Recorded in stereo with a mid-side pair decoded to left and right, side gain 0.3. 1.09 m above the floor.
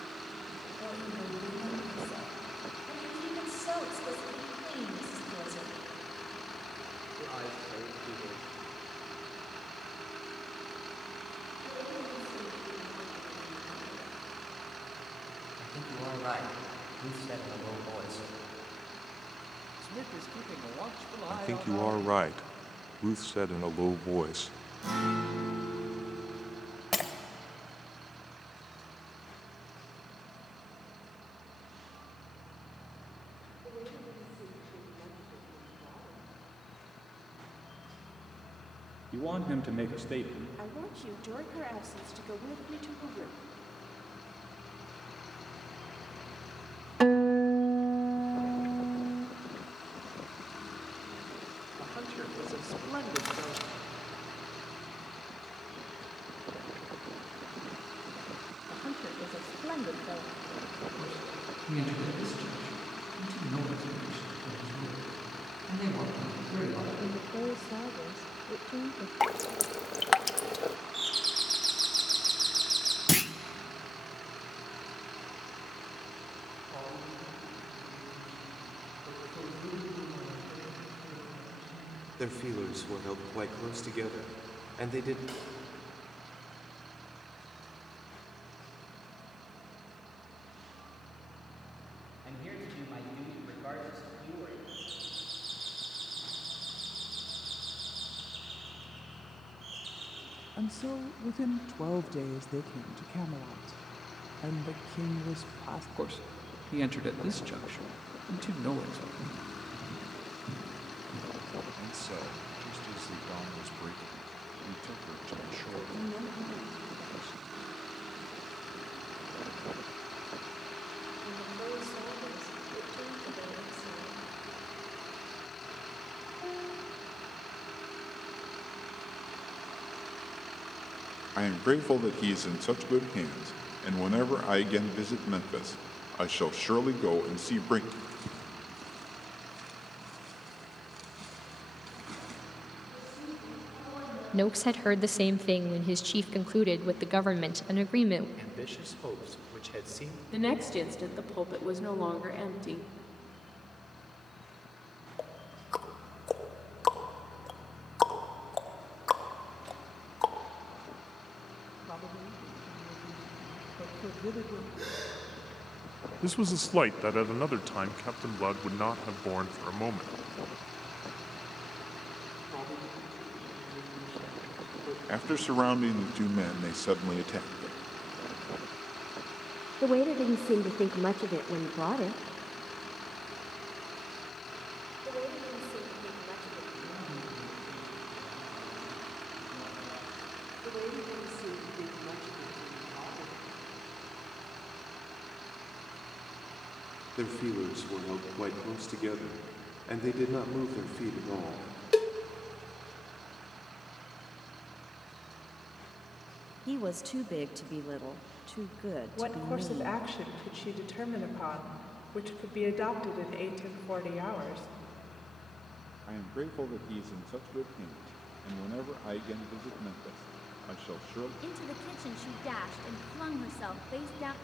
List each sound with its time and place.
0.6 s a woman speaking: 20° left, 4 m
2.9 s a woman speaking: 10° right, 6 m
7.2 s a man speaking: 20° right, 3 m
11.6 s a woman speaking: 65° right, 9.5 m
15.6 s a man speaking: 25° right, 5.5 m
19.8 s a man speaking: 55° right, 2 m
21.3 s a man speaking: 20° right, 0.5 m
24.8 s a guitar: 60° right, 9 m
26.9 s breaking glass: 25° left, 1.9 m
33.6 s a woman speaking: 40° right, 3.5 m
39.1 s a man speaking: 25° right, 1.5 m
40.6 s a woman speaking: 25° right, 2.5 m
47.0 s a guitar: 40° right, 1.2 m
51.8 s a woman speaking: 30° right, 2.5 m
53.1 s crumpling: 10° left, 2.5 m
58.7 s a woman speaking: 10° right, 1.6 m
61.0 s a man speaking: 35° right, 9 m
67.0 s a woman speaking: 10° left, 1.0 m
69.2 s dripping: 35° left, 0.6 m
70.9 s a doorbell: 35° right, 3 m
73.1 s a clunk: 15° left, 0.6 m
76.7 s a man speaking: 50° right, 4.5 m
82.2 s a man speaking: 25° right, 2.5 m
85.3 s a snare drum: 40° right, 7.5 m
92.2 s a man speaking: 30° right, 5 m
94.7 s a doorbell: 65° right, 6 m
100.6 s a woman speaking: 25° left, 0.5 m
106.0 s a man speaking: 20° right, 1.8 m
109.2 s footsteps: 25° right, 3.5 m
111.8 s a man speaking: 55° right, 1.5 m
115.7 s a woman speaking: 15° right, 2 m
121.2 s a woman speaking: 65° right, 3 m
126.4 s a piano: 15° left, 1.8 m
131.4 s a man speaking: 20° left, 1.1 m
137.9 s a drawer: 45° right, 3.5 m
142.9 s a woman speaking: 55° right, 7 m
144.3 s a woman speaking: 5° right, 0.8 m
148.4 s a man speaking: 15° right, 2.5 m
150.3 s a woman speaking: 15° left, 1.6 m
155.2 s ticking: 55° left, 1.0 m
161.9 s a man speaking: 20° left, 2 m
164.8 s a gasp: 40° right, 7.5 m
166.2 s a man speaking: straight ahead, 0.6 m
172.5 s a man speaking: 10° left, 4 m
175.1 s a man speaking: 15° right, 1.0 m
179.8 s a woman speaking: straight ahead, 0.8 m
185.1 s a woman speaking: 30° right, 4 m
186.7 s a man speaking: 30° right, 9.5 m
190.6 s a woman speaking: 65° right, 3 m
197.2 s a man speaking: 10° left, 1.9 m
201.9 s a cowbell: 30° left, 0.8 m
206.7 s a woman speaking: 10° right, 0.7 m
209.2 s a woman speaking: 45° left, 2 m
216.1 s a man speaking: 20° right, 0.9 m
221.4 s a woman speaking: 40° left, 1.4 m